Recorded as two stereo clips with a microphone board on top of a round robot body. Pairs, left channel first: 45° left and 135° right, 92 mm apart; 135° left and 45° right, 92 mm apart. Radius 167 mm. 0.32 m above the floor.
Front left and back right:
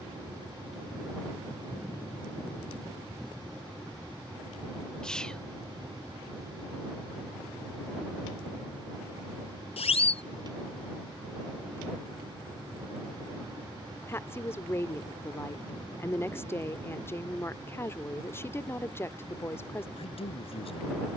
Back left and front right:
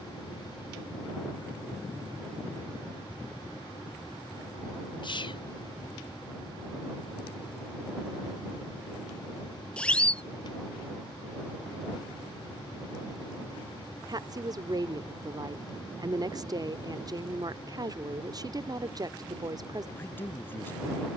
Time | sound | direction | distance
5.0 | whispering | 125° left | ?
9.8 | a siren | 55° left | ?
14.1 | a woman speaking | 15° right | ?
20.0 | a man speaking | 65° left | ?